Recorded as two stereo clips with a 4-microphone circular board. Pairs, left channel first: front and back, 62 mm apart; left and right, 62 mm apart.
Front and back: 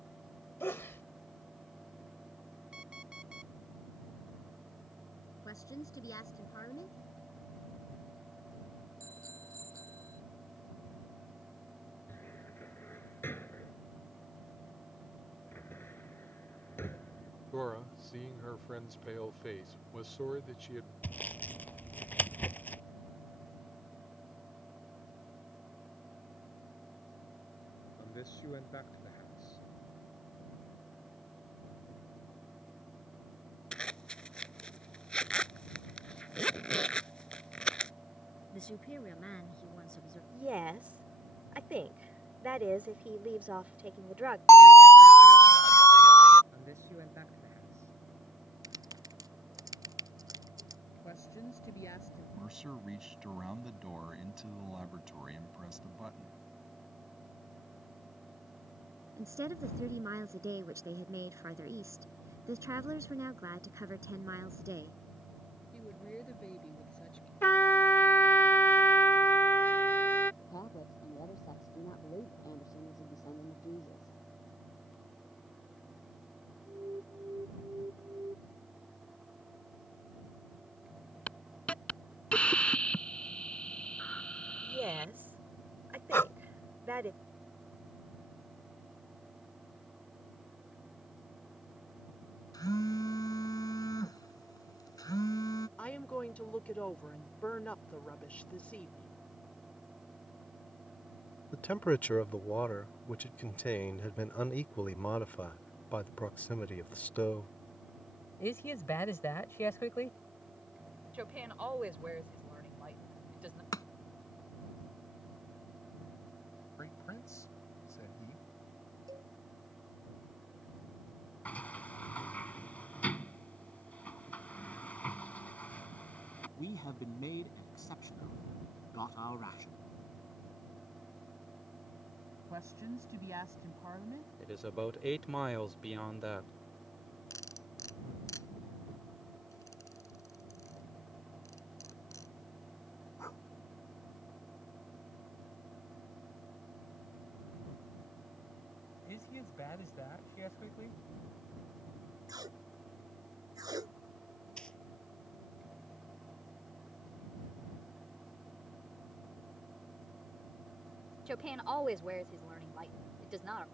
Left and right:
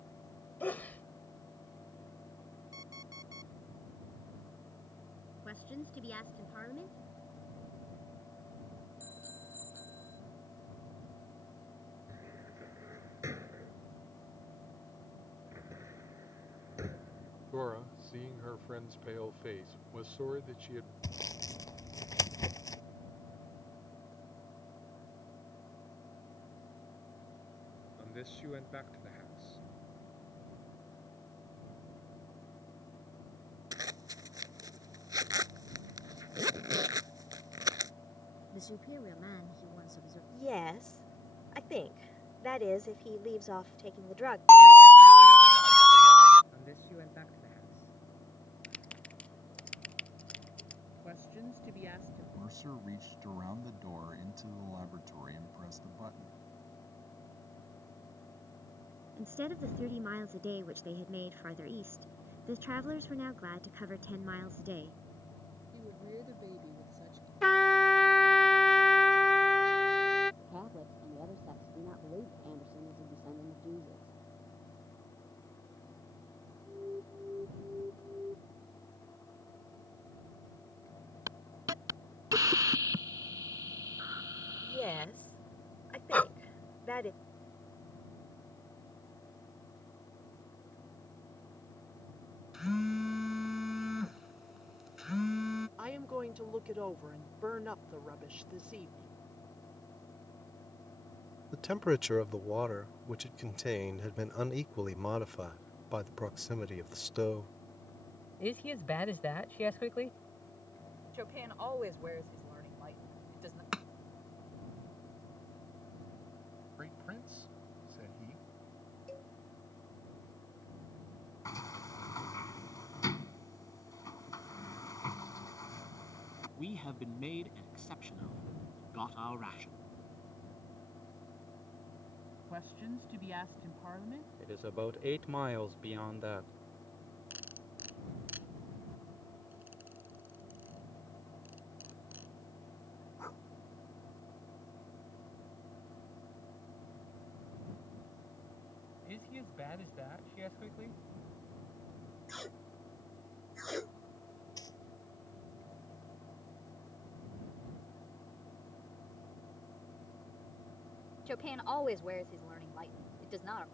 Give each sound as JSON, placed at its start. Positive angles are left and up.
{"t": 0.6, "sound": "a sneeze", "azimuth_deg": 40}
{"t": 2.7, "sound": "an alarm clock", "azimuth_deg": -105}
{"t": 5.5, "sound": "a woman speaking", "azimuth_deg": 25}
{"t": 9.0, "sound": "a bicycle bell", "azimuth_deg": -145}
{"t": 12.1, "sound": "a cupboard door", "azimuth_deg": -55}
{"t": 17.5, "sound": "a man speaking", "azimuth_deg": -90}
{"t": 21.0, "sound": "sawing", "azimuth_deg": 65}
{"t": 28.0, "sound": "a man speaking", "azimuth_deg": 5}
{"t": 33.7, "sound": "a zipper", "azimuth_deg": -75}
{"t": 38.5, "sound": "a woman speaking", "azimuth_deg": 75}
{"t": 40.3, "sound": "a woman speaking", "azimuth_deg": 155}
{"t": 44.5, "sound": "a siren", "azimuth_deg": 40}
{"t": 46.5, "sound": "a man speaking", "azimuth_deg": 140}
{"t": 48.6, "sound": "typing on a keyboard", "azimuth_deg": 160}
{"t": 51.0, "sound": "a woman speaking", "azimuth_deg": -35}
{"t": 52.4, "sound": "a man speaking", "azimuth_deg": -100}
{"t": 59.2, "sound": "a woman speaking", "azimuth_deg": -140}
{"t": 65.7, "sound": "a woman speaking", "azimuth_deg": -75}
{"t": 67.4, "sound": "a trumpet", "azimuth_deg": 10}
{"t": 70.4, "sound": "a woman speaking", "azimuth_deg": -20}
{"t": 76.7, "sound": "an alarm", "azimuth_deg": -150}
{"t": 81.3, "sound": "a hiss", "azimuth_deg": -70}
{"t": 84.6, "sound": "a woman speaking", "azimuth_deg": 140}
{"t": 86.1, "sound": "breathing", "azimuth_deg": 35}
{"t": 92.5, "sound": "a phone buzzing", "azimuth_deg": -5}
{"t": 95.8, "sound": "a woman speaking", "azimuth_deg": -40}
{"t": 101.5, "sound": "a man speaking", "azimuth_deg": -5}
{"t": 108.4, "sound": "a man speaking", "azimuth_deg": 35}
{"t": 111.1, "sound": "a woman speaking", "azimuth_deg": -120}
{"t": 113.7, "sound": "chopping", "azimuth_deg": -10}
{"t": 116.8, "sound": "a man speaking", "azimuth_deg": -25}
{"t": 119.1, "sound": "a cowbell", "azimuth_deg": 170}
{"t": 121.5, "sound": "a sliding door", "azimuth_deg": 65}
{"t": 126.6, "sound": "a man speaking", "azimuth_deg": 15}
{"t": 132.5, "sound": "a woman speaking", "azimuth_deg": -150}
{"t": 134.4, "sound": "a man speaking", "azimuth_deg": -105}
{"t": 137.3, "sound": "cutlery clinking", "azimuth_deg": -30}
{"t": 143.2, "sound": "breathing", "azimuth_deg": 45}
{"t": 149.0, "sound": "a man speaking", "azimuth_deg": 35}
{"t": 152.3, "sound": "tape being pulled", "azimuth_deg": 180}
{"t": 154.6, "sound": "a dropped coin", "azimuth_deg": 75}
{"t": 161.3, "sound": "a woman speaking", "azimuth_deg": 125}